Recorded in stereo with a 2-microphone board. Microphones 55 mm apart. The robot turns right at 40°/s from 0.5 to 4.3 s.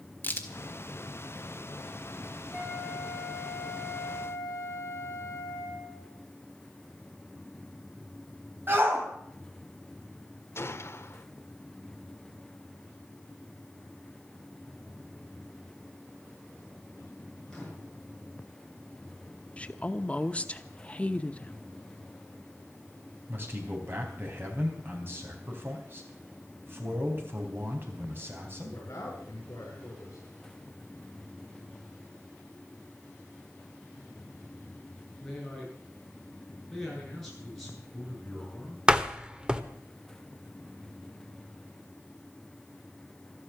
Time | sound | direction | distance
0.2 | a crack | 40° left (ahead or behind) | 1.7 m
2.5 | a flute | 5° right | 4 m
8.7 | a shout | 40° right (ahead or behind) | 4 m
10.6 | a gunshot | 50° left (ahead or behind) | 0.9 m
17.5 | a microwave | 10° left (ahead or behind) | 6 m
19.6 | a woman speaking | 25° left (ahead or behind) | 0.8 m
23.3 | a man speaking | 40° right (ahead or behind) | 4 m
28.7 | a man speaking | 60° left (ahead or behind) | 6 m
35.2 | a man speaking | 5° left (ahead or behind) | 8.5 m
38.9 | a door slam | 15° right (ahead or behind) | 1.0 m